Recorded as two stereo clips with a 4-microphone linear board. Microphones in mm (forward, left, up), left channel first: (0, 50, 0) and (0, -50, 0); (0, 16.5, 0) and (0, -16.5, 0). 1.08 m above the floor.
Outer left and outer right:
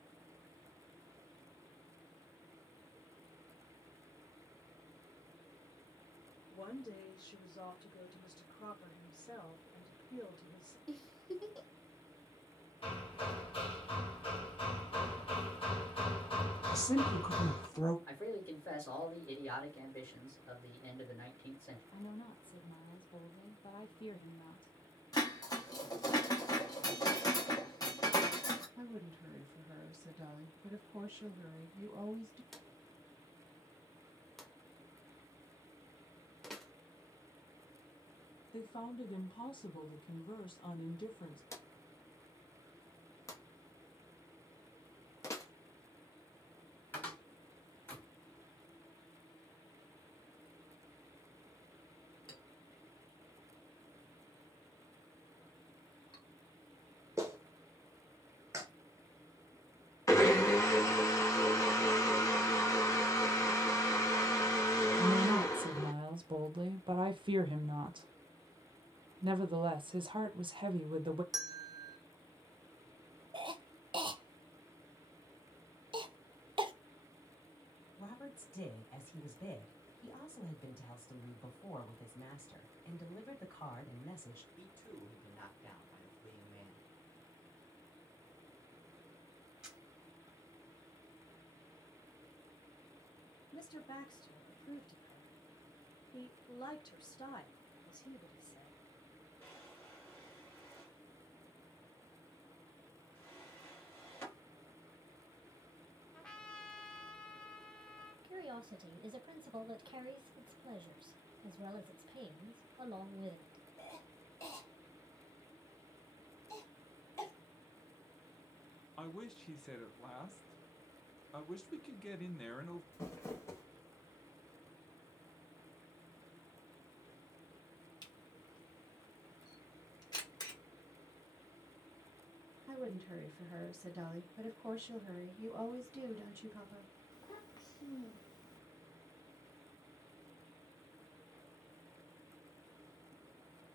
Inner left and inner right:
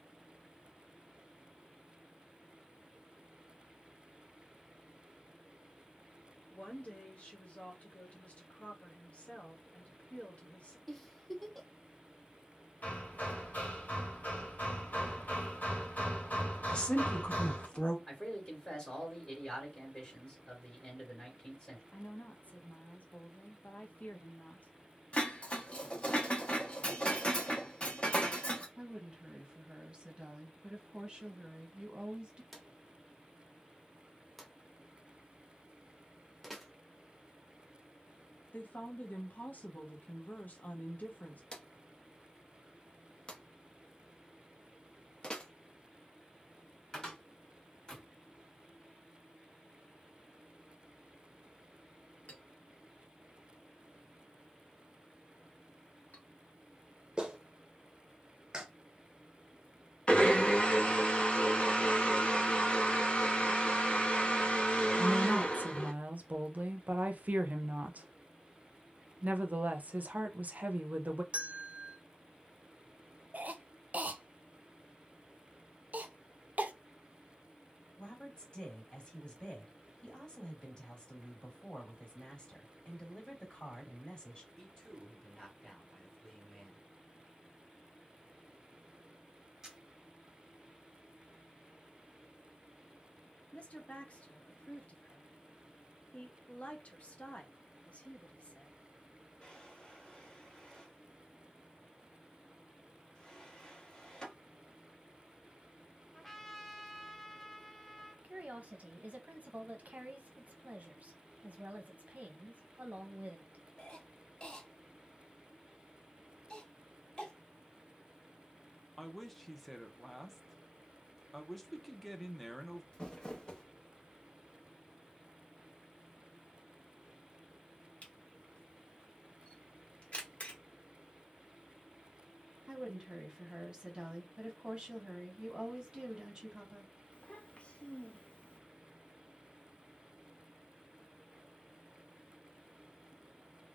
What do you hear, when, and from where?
6.5 s a woman speaking: 45° left (ahead or behind), 1.2 m
10.9 s a giggle: 5° left (ahead or behind), 0.6 m
12.8 s hammering: 65° left (ahead or behind), 1.0 m
16.7 s a woman speaking: 40° left (ahead or behind), 1.2 m
18.1 s a man speaking: 25° left (ahead or behind), 1.6 m
21.9 s a woman speaking: 60° left (ahead or behind), 0.6 m
25.1 s dishes clattering: 40° left (ahead or behind), 0.9 m
28.8 s a woman speaking: 30° right (ahead or behind), 1.0 m
32.5 s a drawer: centre (ahead or behind), 0.8 m
38.5 s a woman speaking: 60° left (ahead or behind), 0.6 m
41.5 s a drawer: 35° left (ahead or behind), 0.7 m
46.9 s a cupboard door: 20° left (ahead or behind), 1.3 m
52.3 s a clink: 55° left (ahead or behind), 1.1 m
57.2 s a clap: 30° right (ahead or behind), 0.8 m
60.1 s a blender: 35° left (ahead or behind), 0.7 m
65.0 s a woman speaking: 60° right (ahead or behind), 0.5 m
71.3 s a bell: 40° right (ahead or behind), 0.8 m
73.3 s a cough: 55° right (ahead or behind), 0.5 m
78.0 s a woman speaking: 25° left (ahead or behind), 1.6 m
84.6 s a man speaking: 20° left (ahead or behind), 1.7 m
89.6 s a camera shutter: 10° right (ahead or behind), 1.5 m
93.5 s a woman speaking: 50° left (ahead or behind), 0.9 m
99.4 s a drawer: 25° left (ahead or behind), 1.0 m
106.1 s a trumpet: 10° left (ahead or behind), 0.5 m
108.2 s a woman speaking: 55° right (ahead or behind), 0.7 m
113.8 s a cough: 30° left (ahead or behind), 1.2 m
119.0 s a man speaking: 5° left (ahead or behind), 0.6 m
122.9 s crumpling: 25° left (ahead or behind), 0.6 m
128.0 s a camera shutter: 45° left (ahead or behind), 1.0 m
132.7 s a woman speaking: 25° right (ahead or behind), 1.3 m
137.1 s a child speaking: 40° left (ahead or behind), 0.6 m